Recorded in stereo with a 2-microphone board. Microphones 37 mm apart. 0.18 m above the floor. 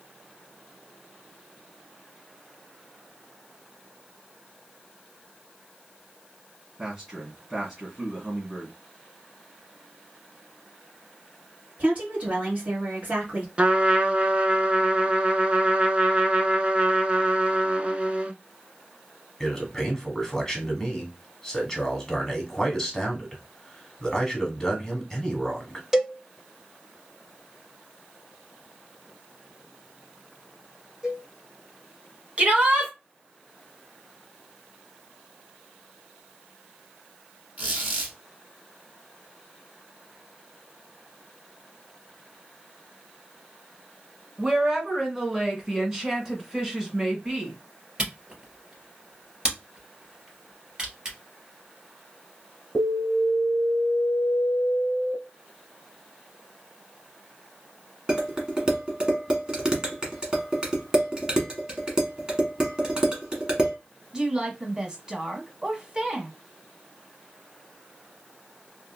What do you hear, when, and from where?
6.8 s a man speaking: 5° right (ahead or behind), 2.0 m
11.8 s a woman speaking: 40° right (ahead or behind), 2 m
13.6 s a trumpet: 35° right (ahead or behind), 0.6 m
19.4 s a man speaking: 15° left (ahead or behind), 1.3 m
25.9 s a cowbell: 10° right (ahead or behind), 0.6 m
31.0 s a cowbell: 15° right (ahead or behind), 1.9 m
32.4 s a shout: 35° right (ahead or behind), 1.8 m
37.6 s a squeak: 40° right (ahead or behind), 2.0 m
44.4 s a woman speaking: 15° right (ahead or behind), 1.8 m
48.0 s a camera shutter: 25° right (ahead or behind), 2 m
52.8 s an alarm: 10° left (ahead or behind), 1.2 m
58.1 s dishes clattering: 25° right (ahead or behind), 1.2 m
64.1 s a woman speaking: 25° right (ahead or behind), 1.0 m